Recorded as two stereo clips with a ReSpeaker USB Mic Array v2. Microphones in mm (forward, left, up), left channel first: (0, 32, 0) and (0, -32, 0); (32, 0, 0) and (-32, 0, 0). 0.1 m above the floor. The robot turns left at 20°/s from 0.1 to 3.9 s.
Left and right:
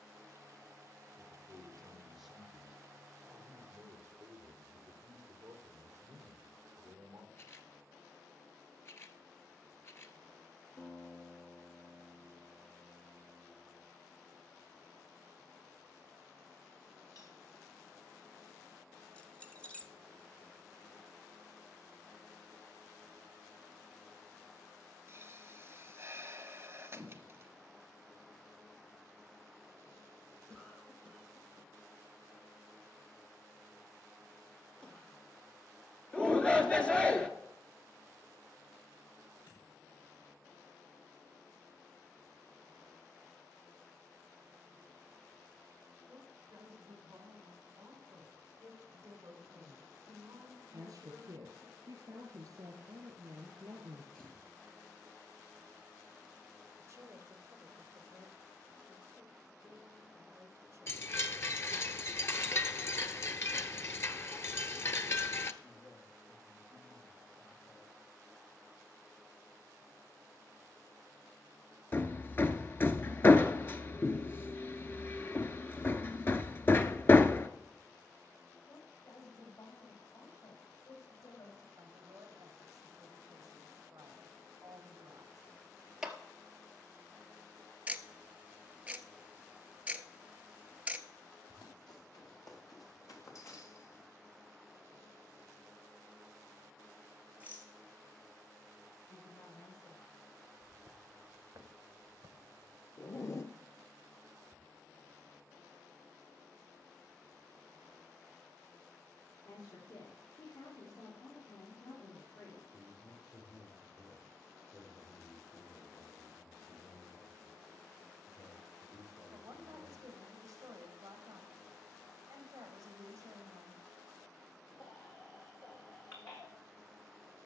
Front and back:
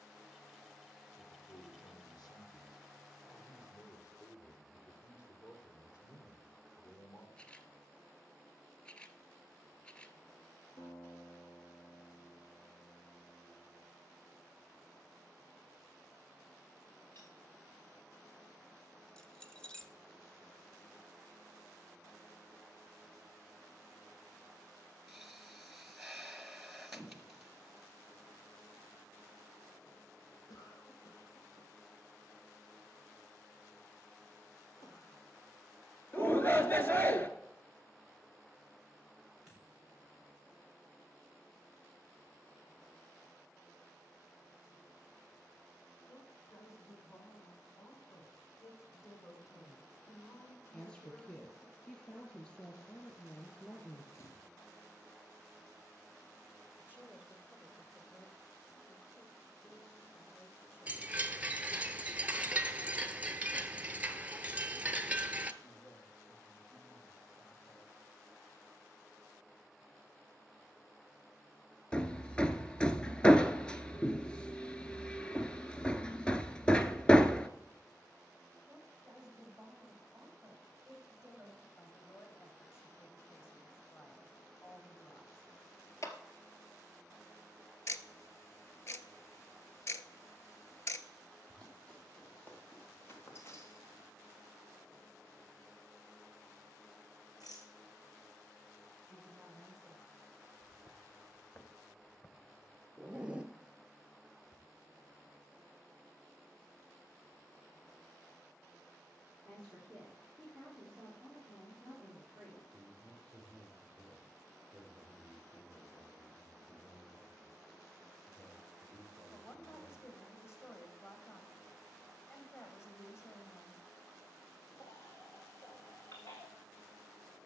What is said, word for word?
Seperti ehm, senti, oggi magari la storia del di definire 'ste cose non ce n'è più. Abbiamo ma As for Kit, he found himself all at once loving. The chairs were covered with the red, poppy pink dainty ballet cushions. Sì, ecco, diciamo tanto What does the ball offer? It's built by heroic efforts to put in place in its flyer all the drops. She did not answer. As for Kit, he found himself all at once loving the tree. It was not so hard to bear, bear the hungry tree like ours and the warm light. But the big fire. But one thought was given to the story of Black Island, and that was a reassuring one.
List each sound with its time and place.
1.2 s a man speaking: 20° left, 3.5 m; by 7.3 s 35° right, 3.5 m
7.4 s a camera shutter: 65° left, 1.1 m
10.8 s a guitar: 35° left, 1.7 m
17.1 s a bell: 55° left, 4 m
19.2 s keys jangling: 55° left, 0.8 m
25.1 s a pop: 90° right, 1.1 m
30.5 s a cough: 10° left, 3 m
36.1 s a shout: 30° left, 1.3 m
39.5 s a dropped coin: 100° left, 7.5 m
46.1 s a woman speaking: 40° right, 6 m
50.7 s a woman speaking: 70° right, 3.5 m
54.1 s a camera shutter: 15° left, 2 m
56.8 s a woman speaking: 50° right, 2.5 m
60.9 s a chime: 120° left, 0.7 m
65.6 s a man speaking: 35° left, 3 m
71.9 s hammering: 65° left, 0.8 m
78.7 s a woman speaking: 105° left, 6.5 m
81.8 s a woman speaking: 55° right, 4.5 m
86.0 s a clap: 10° right, 1.6 m
87.9 s ticking: 25° right, 0.7 m
91.5 s running footsteps: 80° left, 4.5 m; by 94.0 s 40° left, 4 m
97.4 s a rattle: 20° right, 2 m
99.1 s a woman speaking: 95° left, 7.5 m
100.6 s footsteps: 50° right, 1.1 m; by 102.9 s 65° right, 2.5 m
103.0 s a zipper: 115° left, 0.7 m
104.5 s a whoosh: 35° right, 3.5 m
109.5 s a woman speaking: 80° left, 6 m
112.7 s a man speaking: 85° left, 7.5 m
119.3 s a woman speaking: 50° right, 4 m
124.8 s a baby crying: 40° left, 2 m